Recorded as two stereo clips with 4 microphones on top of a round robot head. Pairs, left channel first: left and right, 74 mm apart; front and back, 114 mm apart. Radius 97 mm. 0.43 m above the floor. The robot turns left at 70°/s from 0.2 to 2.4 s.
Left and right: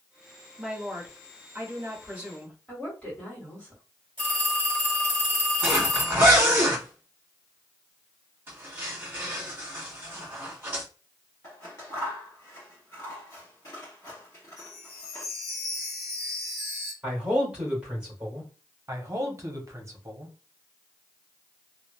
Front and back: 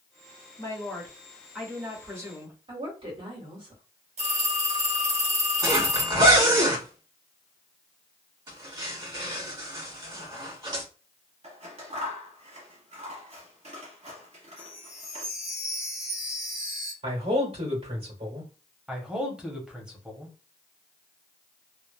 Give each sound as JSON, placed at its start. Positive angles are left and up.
{"t": 0.6, "sound": "a woman speaking", "azimuth_deg": -30, "distance_m": 1.3}
{"t": 2.7, "sound": "a woman speaking", "azimuth_deg": 165, "distance_m": 2.0}
{"t": 4.2, "sound": "a phone ringing", "azimuth_deg": 165, "distance_m": 1.7}
{"t": 5.6, "sound": "a zipper", "azimuth_deg": -145, "distance_m": 1.6}
{"t": 11.4, "sound": "scissors", "azimuth_deg": 155, "distance_m": 1.5}
{"t": 14.6, "sound": "a chime", "azimuth_deg": -145, "distance_m": 1.7}
{"t": 17.0, "sound": "a man speaking", "azimuth_deg": -160, "distance_m": 1.7}
{"t": 18.9, "sound": "a man speaking", "azimuth_deg": -100, "distance_m": 0.9}